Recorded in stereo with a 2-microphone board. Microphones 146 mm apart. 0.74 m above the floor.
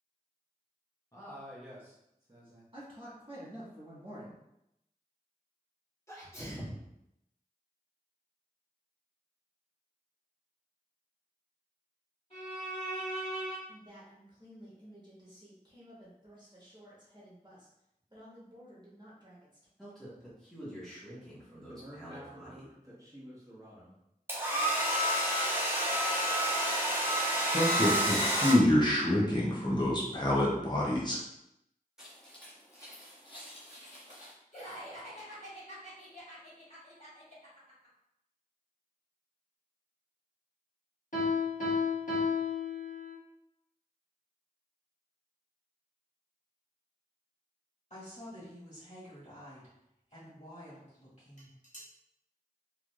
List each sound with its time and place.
1.1 s a man speaking: 20° left (ahead or behind), 0.7 m; by 2.6 s 40° right (ahead or behind), 0.9 m
2.7 s a man speaking: 35° right (ahead or behind), 1.3 m
6.1 s a sneeze: 20° left (ahead or behind), 1.1 m
12.3 s a violin: 45° left (ahead or behind), 1.8 m
13.7 s a woman speaking: 30° right (ahead or behind), 1.0 m
19.8 s a man speaking: 5° left (ahead or behind), 1.1 m
21.7 s a man speaking: 20° right (ahead or behind), 1.1 m
24.3 s a hair dryer: 15° right (ahead or behind), 0.7 m
27.5 s a man speaking: 30° left (ahead or behind), 0.7 m
32.0 s footsteps: 5° right (ahead or behind), 1.1 m; by 34.3 s 60° left (ahead or behind), 1.4 m
34.5 s laughter: 50° left (ahead or behind), 1.6 m
41.1 s a piano: 60° left (ahead or behind), 0.9 m
47.9 s a woman speaking: 50° left (ahead or behind), 1.7 m
51.4 s dishes clattering: 50° left (ahead or behind), 0.9 m